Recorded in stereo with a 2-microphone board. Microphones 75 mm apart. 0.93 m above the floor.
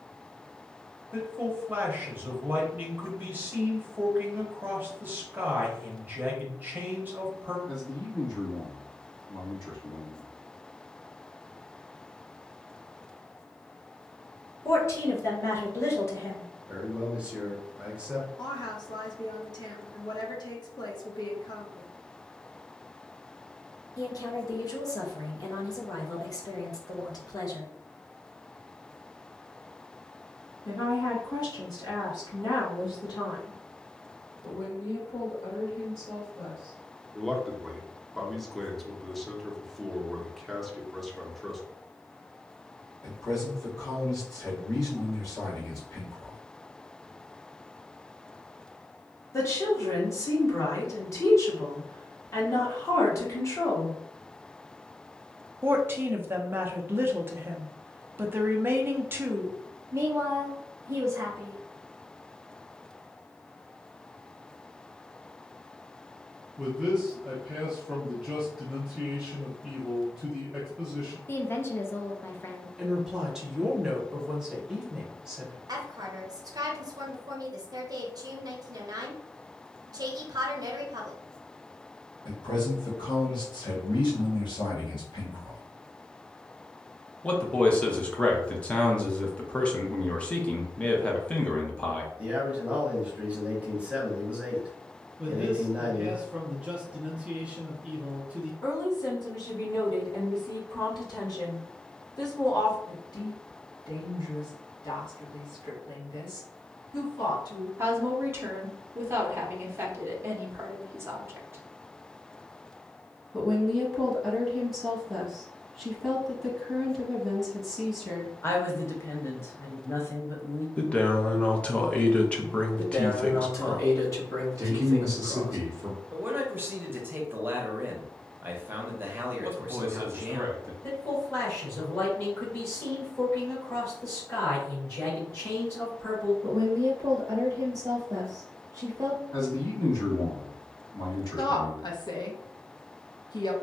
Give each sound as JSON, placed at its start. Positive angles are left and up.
{"t": 1.1, "sound": "a man speaking", "side_deg": -25, "distance_m": 0.9}
{"t": 7.7, "sound": "a man speaking", "side_deg": 65, "distance_m": 1.8}
{"t": 14.7, "sound": "a woman speaking", "side_deg": 40, "distance_m": 1.0}
{"t": 16.7, "sound": "a man speaking", "side_deg": -15, "distance_m": 0.9}
{"t": 18.4, "sound": "a woman speaking", "side_deg": 70, "distance_m": 0.8}
{"t": 24.0, "sound": "a woman speaking", "side_deg": 55, "distance_m": 0.8}
{"t": 30.6, "sound": "a woman speaking", "side_deg": 65, "distance_m": 1.6}
{"t": 34.4, "sound": "a woman speaking", "side_deg": 35, "distance_m": 1.7}
{"t": 37.1, "sound": "a man speaking", "side_deg": 0, "distance_m": 0.6}
{"t": 43.0, "sound": "a man speaking", "side_deg": 50, "distance_m": 1.5}
{"t": 49.3, "sound": "a woman speaking", "side_deg": 40, "distance_m": 1.3}
{"t": 55.6, "sound": "a woman speaking", "side_deg": -30, "distance_m": 0.6}
{"t": 59.9, "sound": "a woman speaking", "side_deg": -40, "distance_m": 0.6}
{"t": 66.6, "sound": "a man speaking", "side_deg": -5, "distance_m": 0.8}
{"t": 71.3, "sound": "a woman speaking", "side_deg": 35, "distance_m": 0.5}
{"t": 72.8, "sound": "a woman speaking", "side_deg": -10, "distance_m": 0.9}
{"t": 75.7, "sound": "a woman speaking", "side_deg": -55, "distance_m": 0.8}
{"t": 82.2, "sound": "a man speaking", "side_deg": 75, "distance_m": 1.2}
{"t": 87.2, "sound": "a man speaking", "side_deg": 15, "distance_m": 0.7}
{"t": 92.2, "sound": "a man speaking", "side_deg": -20, "distance_m": 1.0}
{"t": 95.2, "sound": "a man speaking", "side_deg": -15, "distance_m": 0.6}
{"t": 98.6, "sound": "a woman speaking", "side_deg": 60, "distance_m": 1.7}
{"t": 102.9, "sound": "a woman speaking", "side_deg": 75, "distance_m": 1.8}
{"t": 107.8, "sound": "a woman speaking", "side_deg": -35, "distance_m": 0.8}
{"t": 113.3, "sound": "a woman speaking", "side_deg": 0, "distance_m": 1.2}
{"t": 118.4, "sound": "a woman speaking", "side_deg": 35, "distance_m": 0.8}
{"t": 120.8, "sound": "a man speaking", "side_deg": 15, "distance_m": 0.5}
{"t": 122.8, "sound": "a man speaking", "side_deg": 45, "distance_m": 1.3}
{"t": 124.6, "sound": "a man speaking", "side_deg": -40, "distance_m": 0.7}
{"t": 126.1, "sound": "a man speaking", "side_deg": -25, "distance_m": 0.7}
{"t": 129.4, "sound": "a man speaking", "side_deg": -35, "distance_m": 0.8}
{"t": 130.8, "sound": "a man speaking", "side_deg": 35, "distance_m": 1.5}
{"t": 136.4, "sound": "a woman speaking", "side_deg": -45, "distance_m": 1.1}
{"t": 139.3, "sound": "a man speaking", "side_deg": 60, "distance_m": 1.7}
{"t": 141.4, "sound": "a woman speaking", "side_deg": 70, "distance_m": 0.7}